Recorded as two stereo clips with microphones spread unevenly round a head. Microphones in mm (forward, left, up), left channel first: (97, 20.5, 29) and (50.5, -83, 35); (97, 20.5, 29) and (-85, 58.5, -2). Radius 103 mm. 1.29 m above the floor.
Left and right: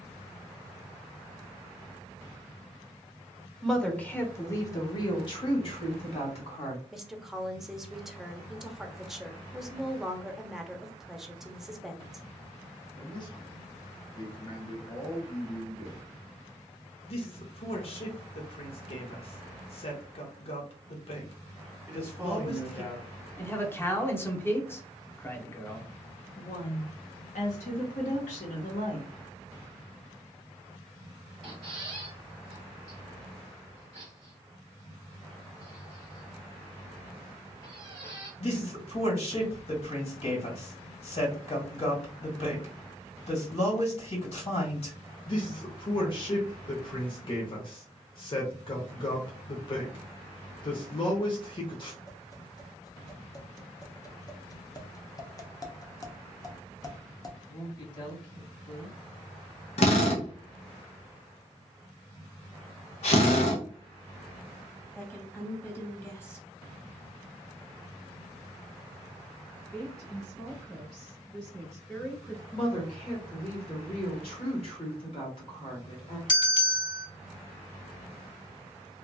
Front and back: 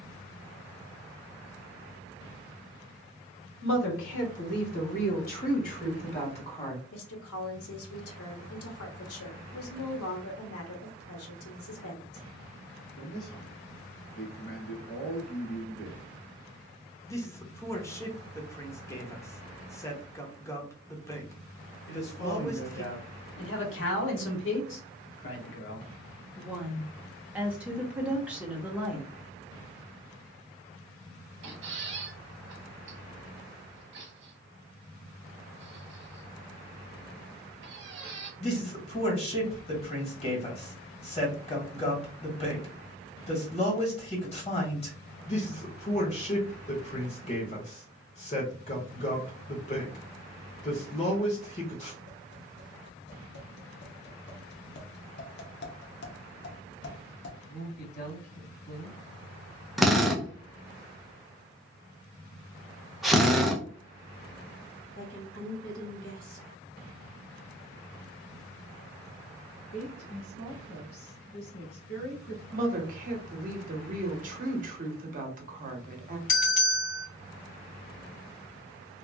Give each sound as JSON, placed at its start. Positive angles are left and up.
{"t": 3.6, "sound": "a woman speaking", "azimuth_deg": -20, "distance_m": 1.1}
{"t": 6.9, "sound": "a woman speaking", "azimuth_deg": -25, "distance_m": 0.8}
{"t": 13.0, "sound": "a man speaking", "azimuth_deg": 20, "distance_m": 1.3}
{"t": 17.1, "sound": "a man speaking", "azimuth_deg": 65, "distance_m": 0.8}
{"t": 21.9, "sound": "a man speaking", "azimuth_deg": -45, "distance_m": 1.0}
{"t": 23.4, "sound": "a man speaking", "azimuth_deg": 0, "distance_m": 1.0}
{"t": 26.4, "sound": "a woman speaking", "azimuth_deg": 85, "distance_m": 1.0}
{"t": 31.4, "sound": "a squeak", "azimuth_deg": -170, "distance_m": 0.8}
{"t": 38.4, "sound": "a man speaking", "azimuth_deg": 45, "distance_m": 1.9}
{"t": 45.3, "sound": "a man speaking", "azimuth_deg": 40, "distance_m": 0.9}
{"t": 52.1, "sound": "tapping", "azimuth_deg": 15, "distance_m": 0.8}
{"t": 57.4, "sound": "a woman speaking", "azimuth_deg": 20, "distance_m": 1.8}
{"t": 59.8, "sound": "a drill", "azimuth_deg": 70, "distance_m": 0.6}
{"t": 65.0, "sound": "a woman speaking", "azimuth_deg": 0, "distance_m": 1.8}
{"t": 69.7, "sound": "a woman speaking", "azimuth_deg": -20, "distance_m": 1.3}
{"t": 72.5, "sound": "a woman speaking", "azimuth_deg": 125, "distance_m": 1.0}
{"t": 76.3, "sound": "a bell", "azimuth_deg": 20, "distance_m": 1.7}